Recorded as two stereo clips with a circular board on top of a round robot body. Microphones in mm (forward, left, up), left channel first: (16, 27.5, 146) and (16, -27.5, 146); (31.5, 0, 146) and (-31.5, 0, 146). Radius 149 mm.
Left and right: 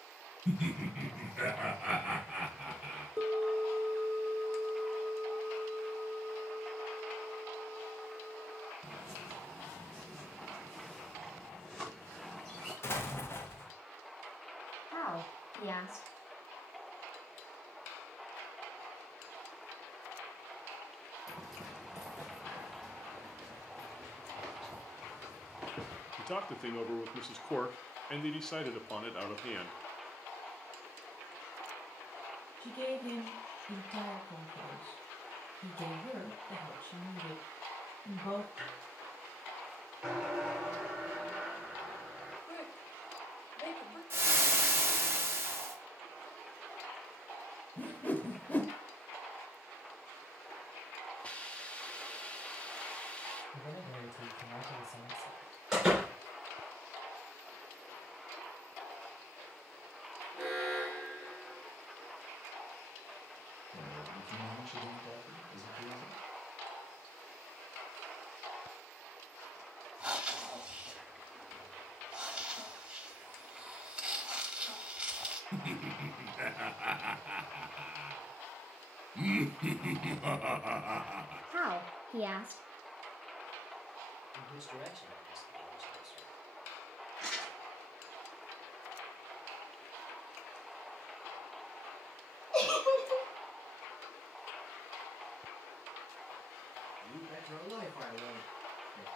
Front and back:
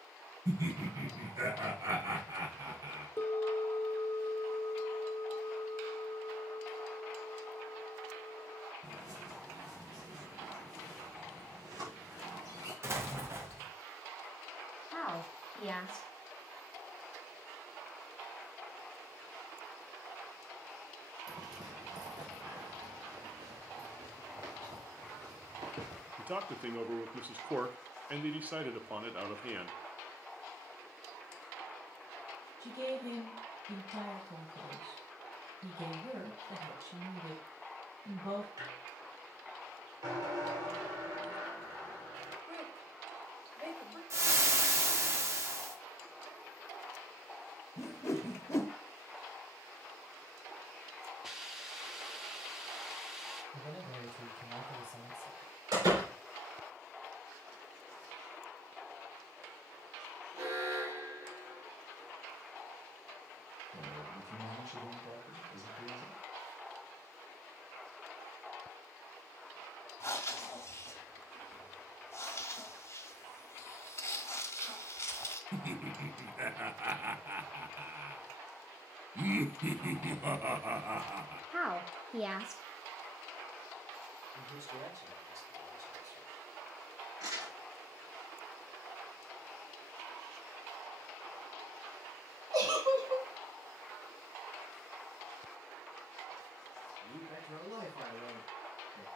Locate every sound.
0.5 s laughter: 160° right, 4 m
3.2 s a bell: 25° right, 1.8 m
8.8 s a bird: 170° right, 4 m
12.8 s an explosion: 135° left, 1.2 m
14.9 s a woman speaking: 75° left, 2.0 m
21.3 s footsteps: 170° right, 0.8 m
26.2 s a man speaking: 160° left, 0.9 m
32.6 s a woman speaking: 155° left, 3.5 m
38.6 s a squeak: 160° right, 3 m
42.5 s a woman speaking: 125° left, 2.5 m
44.1 s frying: 135° right, 1.2 m
47.8 s a whoosh: 35° left, 0.9 m
51.2 s a hiss: 110° left, 1.5 m
53.5 s a man speaking: 95° left, 2.5 m
55.7 s a door slam: 170° right, 4 m
60.3 s an alarm: straight behind, 3.5 m
63.7 s a man speaking: 175° left, 3 m
70.0 s breathing: 25° right, 1.4 m
75.5 s laughter: 150° right, 1.0 m
81.5 s a woman speaking: 110° right, 0.9 m
84.3 s a man speaking: 170° right, 2.5 m
87.2 s crumpling: straight behind, 4.5 m
92.5 s a giggle: 170° left, 1.9 m
97.0 s a man speaking: 170° right, 5 m